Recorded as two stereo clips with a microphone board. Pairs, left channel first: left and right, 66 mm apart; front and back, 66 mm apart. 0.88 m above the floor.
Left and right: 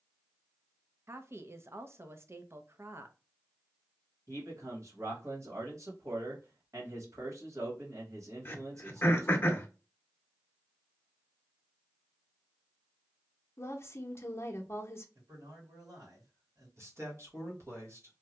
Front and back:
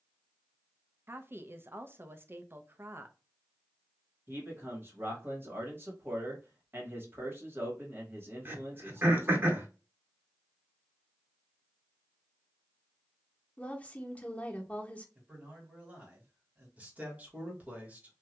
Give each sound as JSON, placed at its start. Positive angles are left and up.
{"t": 1.1, "sound": "a woman speaking", "azimuth_deg": -130, "distance_m": 0.6}
{"t": 4.3, "sound": "a man speaking", "azimuth_deg": -125, "distance_m": 1.5}
{"t": 8.4, "sound": "throat clearing", "azimuth_deg": 140, "distance_m": 0.6}
{"t": 13.6, "sound": "a woman speaking", "azimuth_deg": 60, "distance_m": 0.7}
{"t": 15.2, "sound": "a man speaking", "azimuth_deg": -110, "distance_m": 1.9}
{"t": 16.8, "sound": "a man speaking", "azimuth_deg": -120, "distance_m": 1.3}